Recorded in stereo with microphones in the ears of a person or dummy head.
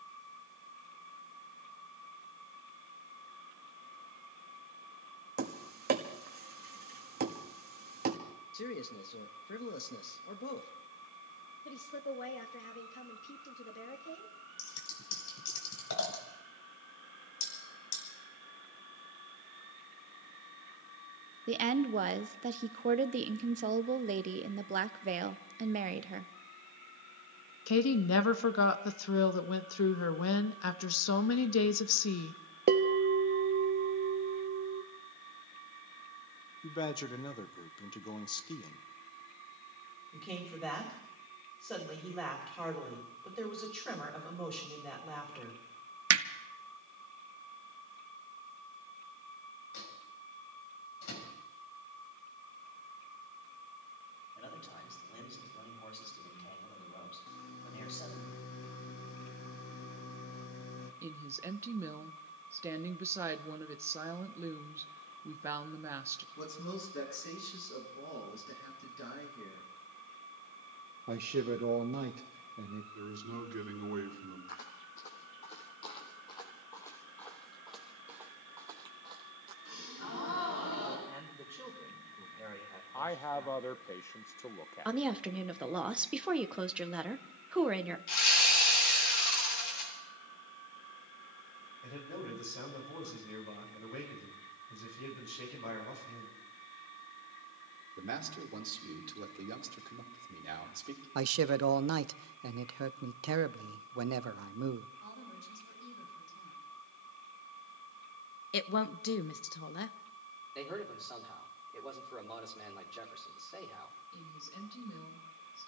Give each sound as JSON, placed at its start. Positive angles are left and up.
{"t": 5.4, "sound": "tapping", "side_deg": -45, "distance_m": 1.4}
{"t": 8.5, "sound": "a man speaking", "side_deg": 50, "distance_m": 1.4}
{"t": 11.7, "sound": "a woman speaking", "side_deg": 45, "distance_m": 2.0}
{"t": 14.6, "sound": "scissors", "side_deg": 85, "distance_m": 4.0}
{"t": 17.4, "sound": "a bell", "side_deg": 60, "distance_m": 5.5}
{"t": 21.5, "sound": "a woman speaking", "side_deg": -35, "distance_m": 0.6}
{"t": 27.7, "sound": "a woman speaking", "side_deg": 75, "distance_m": 0.8}
{"t": 32.7, "sound": "a bell", "side_deg": -50, "distance_m": 0.7}
{"t": 36.6, "sound": "a man speaking", "side_deg": 25, "distance_m": 0.7}
{"t": 40.1, "sound": "a man speaking", "side_deg": 5, "distance_m": 4.0}
{"t": 46.1, "sound": "hammering", "side_deg": -80, "distance_m": 0.9}
{"t": 49.7, "sound": "a microwave", "side_deg": 75, "distance_m": 4.5}
{"t": 54.4, "sound": "a man speaking", "side_deg": 35, "distance_m": 8.0}
{"t": 57.3, "sound": "a microwave", "side_deg": 75, "distance_m": 1.0}
{"t": 61.0, "sound": "a woman speaking", "side_deg": -15, "distance_m": 0.8}
{"t": 66.3, "sound": "a man speaking", "side_deg": 75, "distance_m": 7.5}
{"t": 71.1, "sound": "a man speaking", "side_deg": -45, "distance_m": 1.1}
{"t": 72.9, "sound": "a man speaking", "side_deg": -80, "distance_m": 3.5}
{"t": 74.5, "sound": "footsteps", "side_deg": 45, "distance_m": 3.5}
{"t": 79.7, "sound": "a gasp", "side_deg": 75, "distance_m": 7.5}
{"t": 81.1, "sound": "a man speaking", "side_deg": 10, "distance_m": 3.0}
{"t": 82.9, "sound": "a man speaking", "side_deg": 15, "distance_m": 0.5}
{"t": 84.8, "sound": "a woman speaking", "side_deg": -5, "distance_m": 0.8}
{"t": 88.1, "sound": "sawing", "side_deg": 60, "distance_m": 6.0}
{"t": 91.8, "sound": "a man speaking", "side_deg": 55, "distance_m": 6.5}
{"t": 98.0, "sound": "a man speaking", "side_deg": -50, "distance_m": 2.5}
{"t": 101.2, "sound": "a man speaking", "side_deg": -70, "distance_m": 0.6}
{"t": 105.0, "sound": "a woman speaking", "side_deg": 90, "distance_m": 6.5}
{"t": 108.5, "sound": "a woman speaking", "side_deg": 55, "distance_m": 0.7}
{"t": 110.5, "sound": "a man speaking", "side_deg": 0, "distance_m": 3.0}
{"t": 114.1, "sound": "a woman speaking", "side_deg": 80, "distance_m": 5.0}